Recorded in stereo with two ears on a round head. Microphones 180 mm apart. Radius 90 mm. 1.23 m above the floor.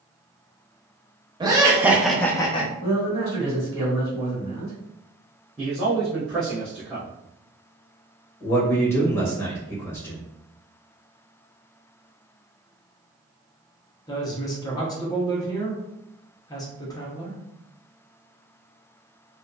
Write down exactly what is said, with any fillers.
Well, the master doesn't scale much more than that. He has always been pressing us to come. What were you doing last night? He questioned. Does Mister Huxtable live here? Asked the traveler.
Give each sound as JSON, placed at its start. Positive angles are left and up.
{"t": 1.4, "sound": "laughter", "side_deg": -20, "distance_m": 0.9}
{"t": 2.8, "sound": "a man speaking", "side_deg": -20, "distance_m": 1.7}
{"t": 5.6, "sound": "a man speaking", "side_deg": -15, "distance_m": 0.8}
{"t": 8.4, "sound": "a man speaking", "side_deg": 10, "distance_m": 1.5}
{"t": 14.1, "sound": "a woman speaking", "side_deg": 20, "distance_m": 0.8}